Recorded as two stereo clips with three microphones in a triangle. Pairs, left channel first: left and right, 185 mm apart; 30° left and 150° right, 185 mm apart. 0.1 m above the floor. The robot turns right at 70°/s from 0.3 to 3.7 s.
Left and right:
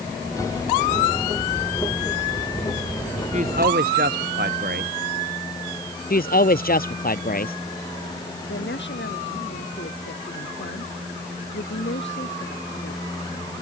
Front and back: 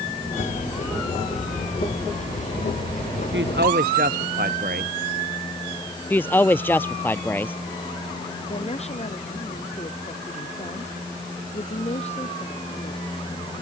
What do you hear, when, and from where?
3.3 s a woman speaking: 145° right; by 4.9 s 115° right
6.1 s a woman speaking: 105° left
8.5 s a woman speaking: 85° left